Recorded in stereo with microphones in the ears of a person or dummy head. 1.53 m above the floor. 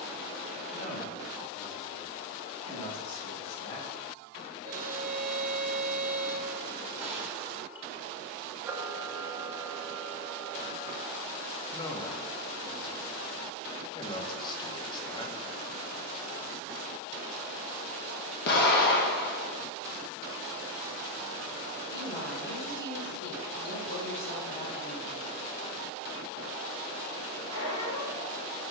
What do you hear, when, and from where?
0.7 s a man speaking: 85° left, 2.5 m
4.6 s a violin: 25° right (ahead or behind), 1.6 m
7.0 s a gunshot: 10° right (ahead or behind), 1.6 m
8.6 s a camera shutter: 15° right (ahead or behind), 0.9 m
11.7 s a man speaking: 20° left (ahead or behind), 1.0 m
18.4 s an explosion: 55° left (ahead or behind), 1.2 m
21.9 s a woman speaking: 60° left (ahead or behind), 2 m
27.5 s a squeak: 75° left (ahead or behind), 2 m